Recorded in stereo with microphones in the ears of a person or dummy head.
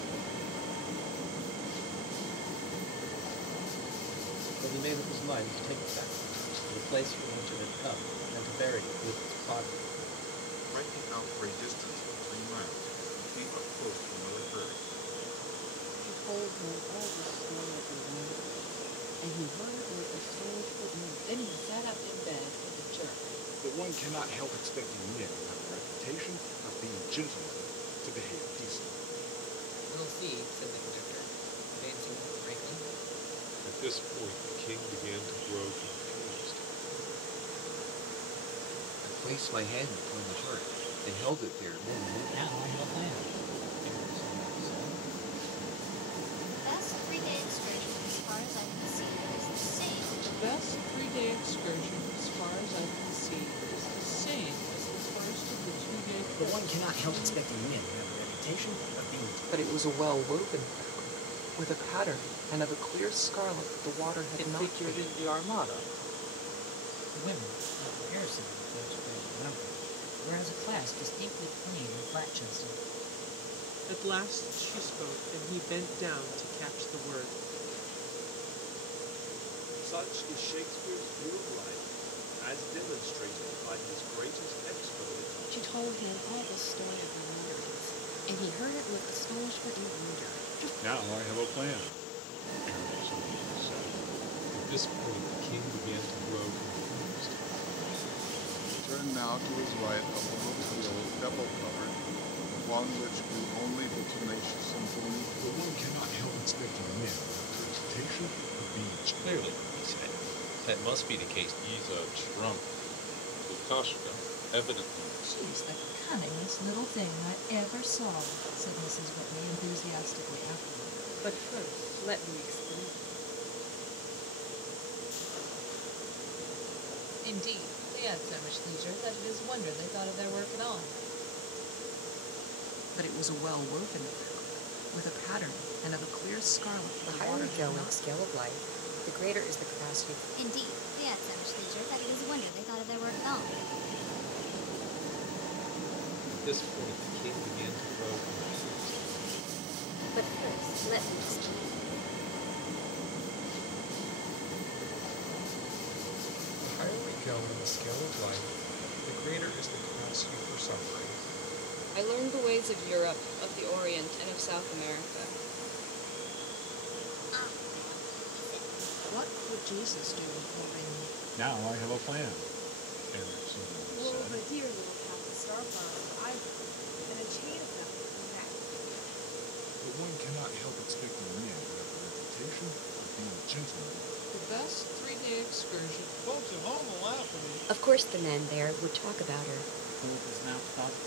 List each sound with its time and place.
4.6 s a man speaking: 30° left (ahead or behind), 1.1 m
10.7 s a man speaking: 65° left (ahead or behind), 1.0 m
16.0 s a woman speaking: 15° right (ahead or behind), 0.5 m
21.3 s a woman speaking: 30° left (ahead or behind), 1.0 m
23.6 s a man speaking: centre (ahead or behind), 0.7 m
29.9 s a man speaking: 65° left (ahead or behind), 1.1 m
33.6 s a man speaking: 5° right (ahead or behind), 0.7 m
39.0 s a man speaking: 30° right (ahead or behind), 0.8 m
42.3 s a man speaking: 30° right (ahead or behind), 1.0 m
46.5 s a woman speaking: 40° left (ahead or behind), 1.1 m
50.2 s a woman speaking: 35° left (ahead or behind), 0.6 m
56.4 s a man speaking: 70° left (ahead or behind), 1.0 m
59.5 s a woman speaking: 15° right (ahead or behind), 0.8 m
64.4 s a man speaking: 10° left (ahead or behind), 0.7 m
67.1 s a man speaking: 45° left (ahead or behind), 1.2 m
73.9 s a woman speaking: 15° right (ahead or behind), 0.5 m
79.8 s a man speaking: 15° right (ahead or behind), 0.8 m
85.5 s a woman speaking: 60° left (ahead or behind), 0.9 m
90.8 s a man speaking: 10° right (ahead or behind), 0.5 m
94.5 s a man speaking: 35° left (ahead or behind), 1.3 m
98.7 s a man speaking: 15° left (ahead or behind), 0.5 m
105.4 s a man speaking: 60° left (ahead or behind), 1.2 m
109.2 s a man speaking: 45° right (ahead or behind), 0.6 m
111.6 s a man speaking: 35° left (ahead or behind), 0.9 m
115.2 s a woman speaking: 45° left (ahead or behind), 1.3 m
121.2 s a woman speaking: 10° left (ahead or behind), 0.8 m
127.2 s a woman speaking: 25° right (ahead or behind), 1.0 m
132.9 s a woman speaking: 65° left (ahead or behind), 0.6 m
137.1 s a man speaking: 50° right (ahead or behind), 0.5 m
140.4 s a woman speaking: 75° left (ahead or behind), 0.6 m
146.3 s a man speaking: 10° left (ahead or behind), 0.9 m
150.2 s a woman speaking: 50° left (ahead or behind), 1.1 m
156.6 s a man speaking: 45° left (ahead or behind), 1.2 m
161.9 s a woman speaking: 35° right (ahead or behind), 0.7 m
167.3 s a woman speaking: 40° left (ahead or behind), 1.2 m
169.1 s a woman speaking: 65° left (ahead or behind), 0.8 m
171.4 s a man speaking: 20° right (ahead or behind), 1.1 m
173.9 s a woman speaking: 45° left (ahead or behind), 0.8 m
179.8 s a man speaking: 60° right (ahead or behind), 0.6 m
184.3 s a woman speaking: 75° left (ahead or behind), 0.9 m
186.2 s a man speaking: 35° left (ahead or behind), 0.6 m
187.7 s a woman speaking: 55° right (ahead or behind), 0.5 m
190.0 s a man speaking: 45° right (ahead or behind), 0.7 m